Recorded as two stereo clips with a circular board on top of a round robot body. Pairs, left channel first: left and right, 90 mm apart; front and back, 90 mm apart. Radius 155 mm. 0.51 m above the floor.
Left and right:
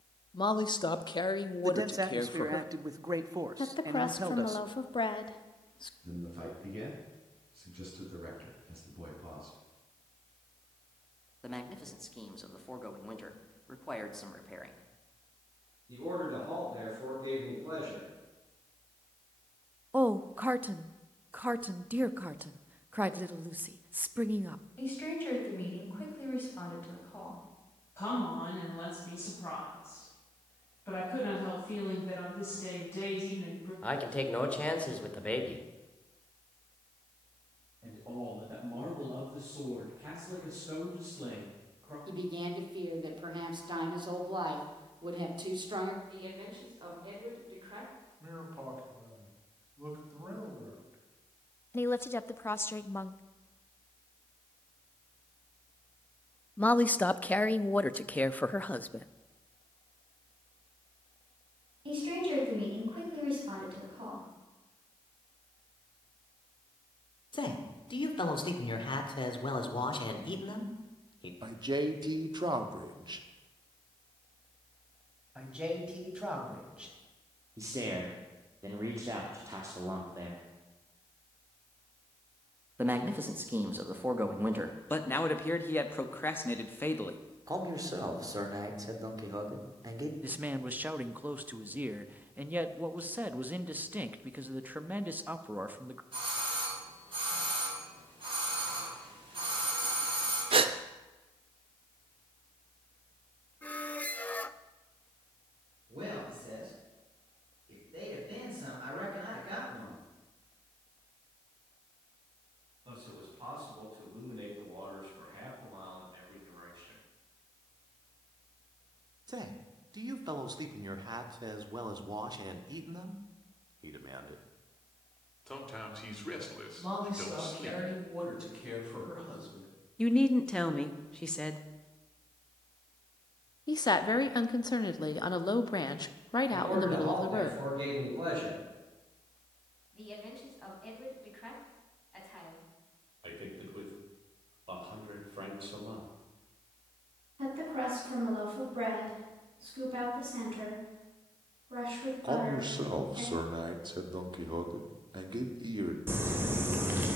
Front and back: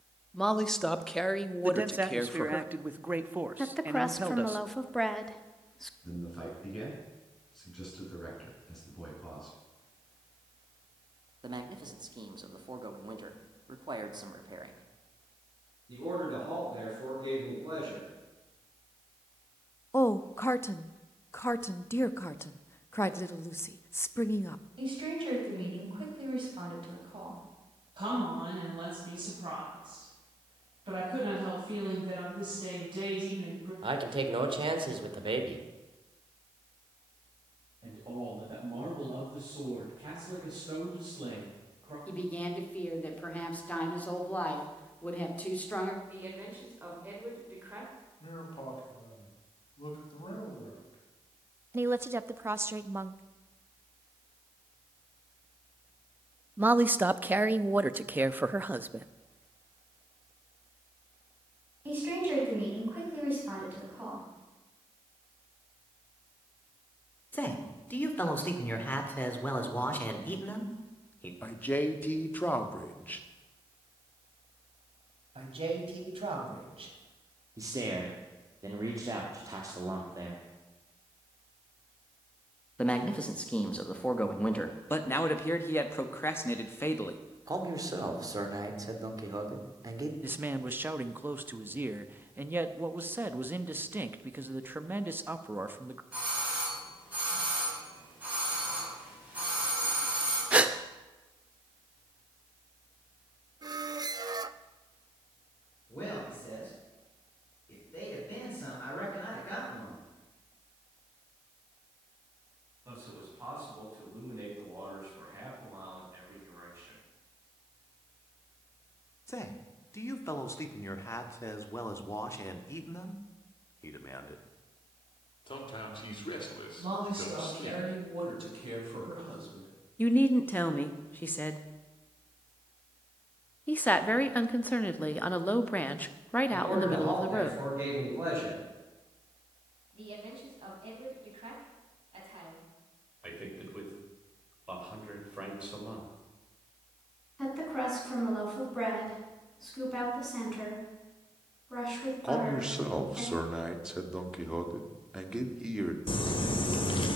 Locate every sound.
0.3 s a woman speaking: 85° left, 1.0 m
1.6 s a man speaking: 120° right, 0.9 m
3.6 s a woman speaking: 85° left, 1.1 m
6.0 s a man speaking: 90° right, 9 m
11.4 s a man speaking: 175° left, 1.7 m
15.9 s a man speaking: 140° right, 6.5 m
19.9 s a woman speaking: 35° right, 0.8 m
24.8 s a woman speaking: 155° left, 4.5 m
28.0 s a woman speaking: 155° left, 5 m
33.8 s a man speaking: 165° left, 1.8 m
37.8 s a man speaking: 145° right, 4.5 m
42.1 s a woman speaking: 70° right, 2.5 m
46.0 s a woman speaking: 115° right, 3 m
48.2 s a man speaking: 30° right, 4 m
51.7 s a woman speaking: 135° left, 0.7 m
56.6 s a woman speaking: 140° left, 0.7 m
61.9 s a woman speaking: 110° right, 4 m
67.3 s a man speaking: 70° left, 1.9 m
71.4 s a man speaking: 70° right, 1.2 m
75.3 s a man speaking: 170° right, 3.5 m
77.6 s a man speaking: 140° right, 1.9 m
82.8 s a man speaking: 60° right, 1.2 m
84.9 s a man speaking: 40° left, 1.0 m
87.5 s a man speaking: 135° right, 2.0 m
90.2 s a man speaking: 140° right, 1.0 m
96.1 s a doorbell: 110° right, 7 m
100.5 s a gasp: 105° right, 0.7 m
103.6 s a squeak: 160° left, 0.6 m
105.9 s a man speaking: 70° right, 7.5 m
112.8 s a man speaking: 120° right, 6 m
119.3 s a man speaking: 55° right, 1.3 m
125.5 s a man speaking: 5° left, 3 m
126.8 s a woman speaking: 170° right, 5.5 m
130.0 s a woman speaking: 25° left, 1.1 m
133.7 s a woman speaking: 65° left, 1.0 m
136.5 s a man speaking: 120° right, 6 m
139.9 s a woman speaking: straight behind, 6 m
143.2 s a man speaking: 105° right, 3.5 m
147.4 s a woman speaking: 90° right, 6 m
152.2 s a man speaking: 100° right, 1.8 m
156.1 s crumpling: 25° right, 1.3 m